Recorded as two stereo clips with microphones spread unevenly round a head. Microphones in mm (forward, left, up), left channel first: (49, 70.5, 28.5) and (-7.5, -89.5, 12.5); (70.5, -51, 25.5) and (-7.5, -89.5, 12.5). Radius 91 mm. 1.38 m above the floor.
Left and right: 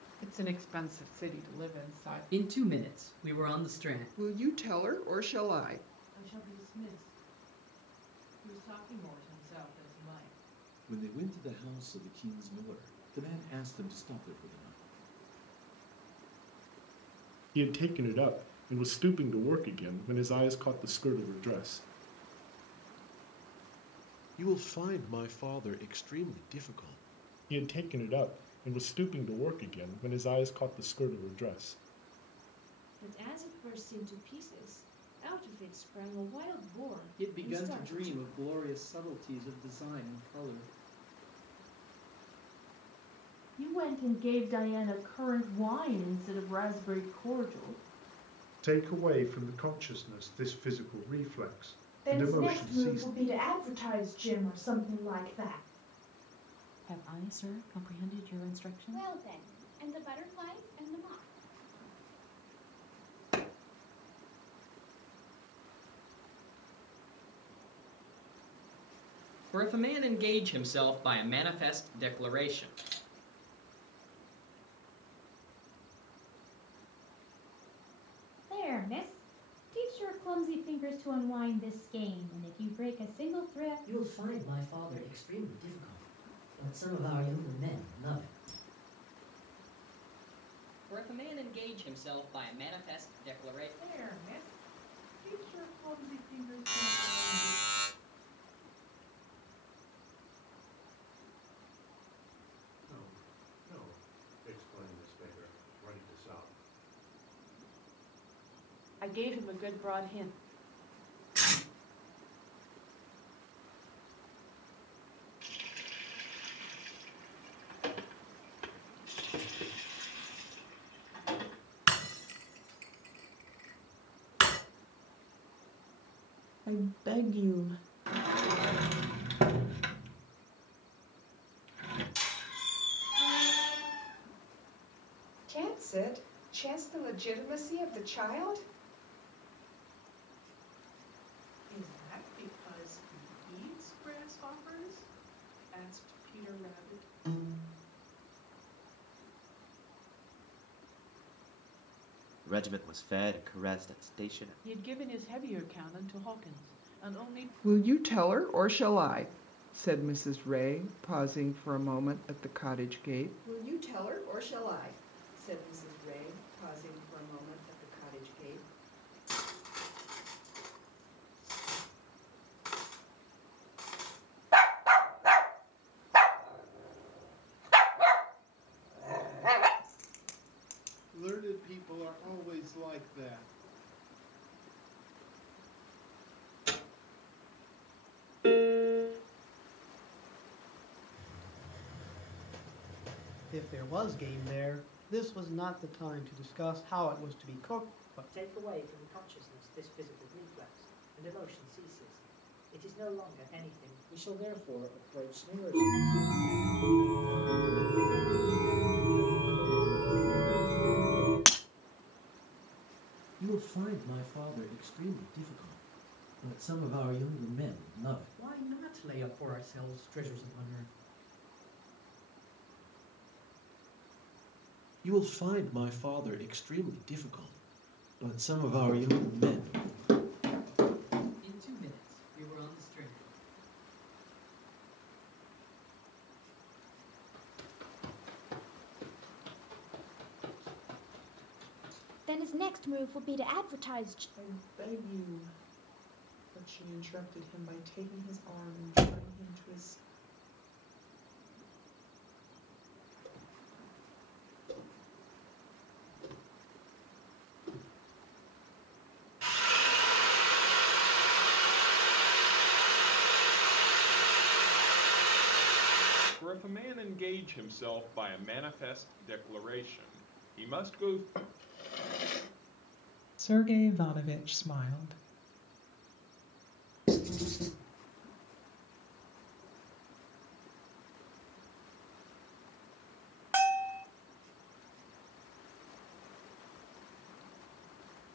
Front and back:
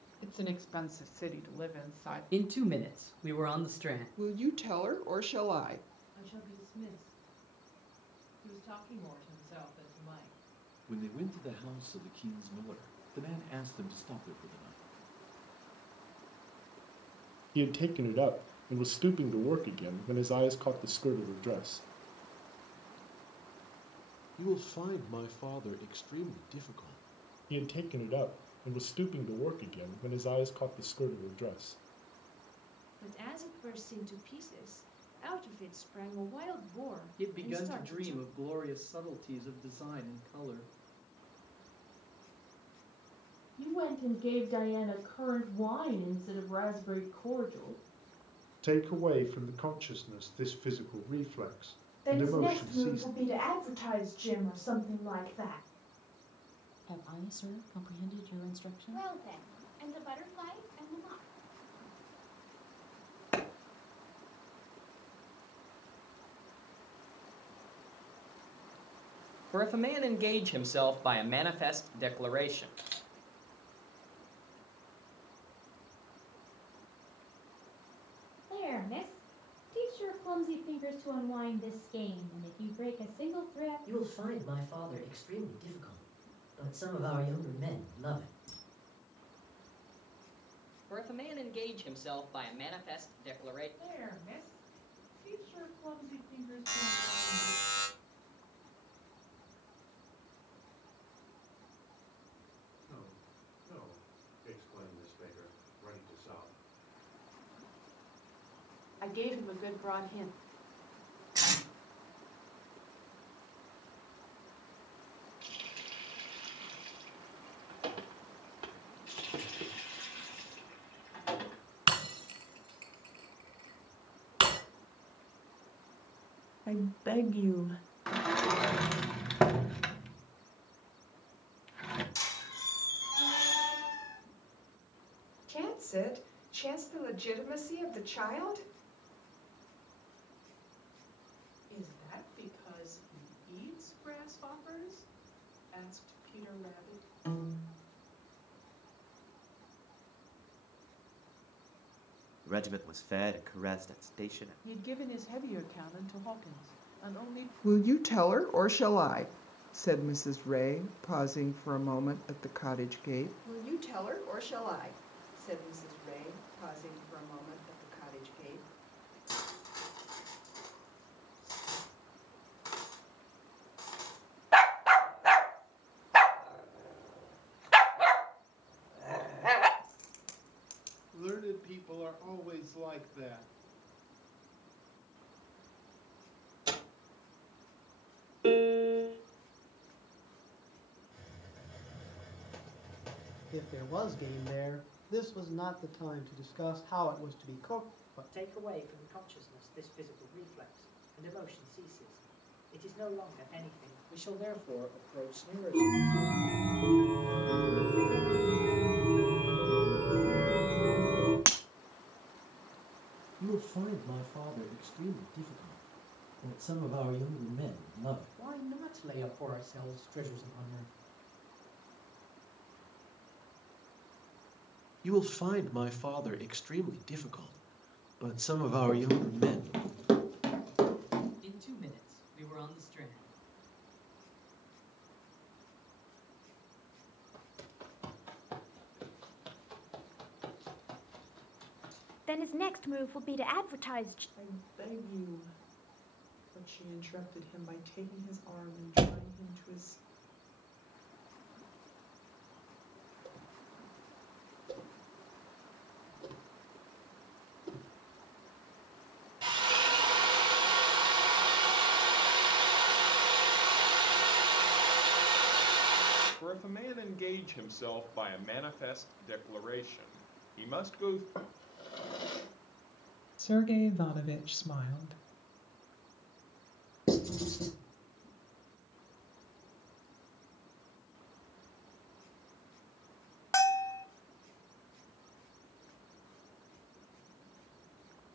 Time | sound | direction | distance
0.2 | a woman speaking | straight ahead | 1.1 m
2.3 | a man speaking | 80° right | 1.1 m
4.2 | a woman speaking | 150° right | 0.6 m
6.2 | a woman speaking | 45° right | 6.5 m
10.9 | a man speaking | 80° right | 1.3 m
17.6 | a man speaking | 125° right | 0.8 m
24.4 | a man speaking | 40° left | 0.6 m
27.5 | a man speaking | 20° left | 0.8 m
33.0 | a woman speaking | 55° right | 2 m
37.2 | a man speaking | 80° right | 2.5 m
43.6 | a woman speaking | 5° right | 1.4 m
48.6 | a man speaking | 140° right | 1.1 m
52.0 | a woman speaking | 30° right | 3 m
56.9 | a woman speaking | 10° right | 1.4 m
58.9 | a woman speaking | 40° right | 6 m
63.3 | a clap | 40° right | 1.5 m
69.5 | a man speaking | 95° right | 1.2 m
72.8 | a camera shutter | 85° right | 1.8 m
78.5 | a woman speaking | 20° right | 1.8 m
83.9 | a man speaking | 70° right | 3.5 m
88.5 | a camera shutter | 25° right | 4 m
90.9 | a man speaking | 55° right | 2.5 m
93.8 | a woman speaking | 30° right | 4 m
96.7 | a buzzer | 25° right | 3.5 m
102.9 | a man speaking | 45° right | 4 m
109.0 | a woman speaking | 30° right | 1.9 m
111.3 | tape being pulled | 105° right | 2.5 m
115.4 | a running tap | 155° right | 0.9 m
119.1 | a running tap | 40° right | 6 m
121.9 | breaking glass | 130° right | 2.5 m
126.7 | a woman speaking | 45° right | 1.1 m
128.1 | a sliding door | 60° right | 1.2 m
132.2 | a squeak | 10° right | 1.1 m
135.5 | a woman speaking | 40° right | 5.5 m
141.7 | a woman speaking | 30° right | 3 m
147.2 | a piano | 40° right | 1.6 m
152.5 | a man speaking | 150° right | 0.5 m
154.6 | a woman speaking | 30° right | 1.0 m
157.6 | a woman speaking | 35° right | 0.6 m
163.4 | a woman speaking | 55° right | 3.5 m
169.3 | cutlery clinking | 15° right | 2 m
174.5 | a dog barking | 55° right | 1.0 m
179.8 | a crack | 10° right | 1.5 m
181.1 | a man speaking | 75° right | 2.5 m
186.7 | tearing paper | 120° right | 1.8 m
188.4 | a piano | 145° right | 1.0 m
191.1 | a hiss | 55° right | 4 m
193.5 | a man speaking | 20° right | 1.5 m
198.3 | a man speaking | 50° right | 5 m
204.1 | a man speaking | 55° right | 2.5 m
205.7 | a chime | 45° right | 4 m
211.5 | breaking glass | 150° left | 0.6 m
213.4 | a man speaking | 155° right | 1.1 m
218.4 | a man speaking | 110° right | 2 m
225.0 | a man speaking | 60° right | 1.4 m
228.9 | running footsteps | 80° right | 1.8 m
231.4 | a man speaking | 70° right | 4 m
237.3 | footsteps | 100° right | 2.5 m
242.3 | a woman speaking | 50° right | 0.7 m
244.4 | a woman speaking | 35° right | 3 m
249.0 | a door slam | 175° left | 0.5 m
253.2 | a whoosh | 125° right | 1.5 m
259.4 | a drill | 120° right | 1.4 m
266.4 | a man speaking | 30° right | 1.1 m
271.4 | a drawer | 50° left | 0.7 m
273.4 | a woman speaking | 10° left | 0.9 m
277.1 | writing | 20° right | 5 m
283.5 | a bell | 30° right | 0.6 m